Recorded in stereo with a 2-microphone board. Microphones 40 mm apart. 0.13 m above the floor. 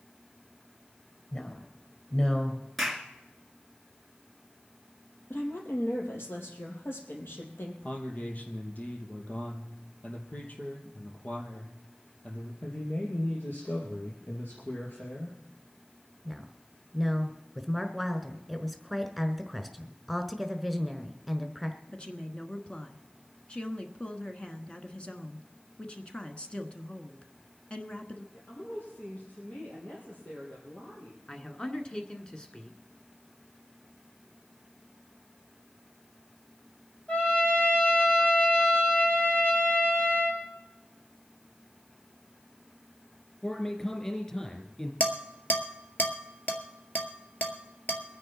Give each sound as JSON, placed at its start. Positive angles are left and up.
{"t": 1.3, "sound": "a woman speaking", "side_deg": 35, "distance_m": 3.5}
{"t": 2.8, "sound": "a clap", "side_deg": 0, "distance_m": 2.0}
{"t": 5.3, "sound": "a woman speaking", "side_deg": 70, "distance_m": 3.5}
{"t": 7.8, "sound": "a man speaking", "side_deg": 40, "distance_m": 3.0}
{"t": 12.6, "sound": "a man speaking", "side_deg": 55, "distance_m": 2.5}
{"t": 16.2, "sound": "a woman speaking", "side_deg": 0, "distance_m": 1.2}
{"t": 21.9, "sound": "a woman speaking", "side_deg": 25, "distance_m": 1.3}
{"t": 28.3, "sound": "a woman speaking", "side_deg": 45, "distance_m": 4.0}
{"t": 31.3, "sound": "a man speaking", "side_deg": 20, "distance_m": 1.4}
{"t": 37.1, "sound": "a trumpet", "side_deg": 30, "distance_m": 4.5}
{"t": 43.4, "sound": "a man speaking", "side_deg": 20, "distance_m": 3.0}
{"t": 45.0, "sound": "dishes clattering", "side_deg": 50, "distance_m": 1.7}